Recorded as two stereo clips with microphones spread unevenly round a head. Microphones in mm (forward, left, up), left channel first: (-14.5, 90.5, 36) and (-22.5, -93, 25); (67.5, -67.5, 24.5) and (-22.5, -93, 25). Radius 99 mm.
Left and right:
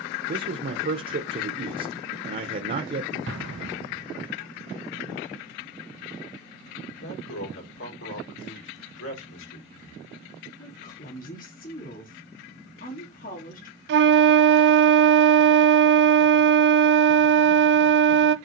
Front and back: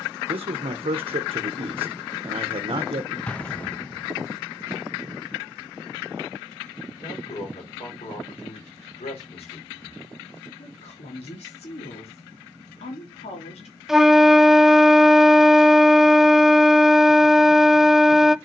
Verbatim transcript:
This was my first trip to the east, and I had not yet... That girl had proper opportunities to dress, Mister The clumsy seals. Unpolished...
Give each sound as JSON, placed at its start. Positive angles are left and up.
{"t": 0.3, "sound": "a man speaking", "azimuth_deg": -135, "distance_m": 1.1}
{"t": 3.3, "sound": "an explosion", "azimuth_deg": -60, "distance_m": 1.1}
{"t": 6.9, "sound": "a man speaking", "azimuth_deg": 65, "distance_m": 4.5}
{"t": 10.6, "sound": "a woman speaking", "azimuth_deg": 40, "distance_m": 3.0}
{"t": 13.9, "sound": "a flute", "azimuth_deg": -80, "distance_m": 0.7}